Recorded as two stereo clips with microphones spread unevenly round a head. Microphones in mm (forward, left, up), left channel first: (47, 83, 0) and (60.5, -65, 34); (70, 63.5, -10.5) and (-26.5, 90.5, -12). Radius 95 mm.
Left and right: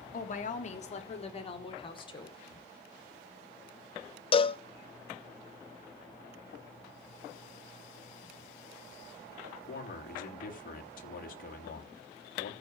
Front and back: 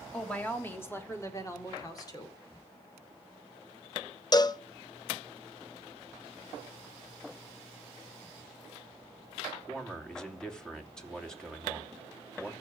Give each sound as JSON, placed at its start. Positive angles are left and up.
{"t": 0.1, "sound": "a woman speaking", "azimuth_deg": 65, "distance_m": 3.0}
{"t": 4.3, "sound": "a cowbell", "azimuth_deg": 35, "distance_m": 0.7}
{"t": 9.7, "sound": "a man speaking", "azimuth_deg": 70, "distance_m": 3.0}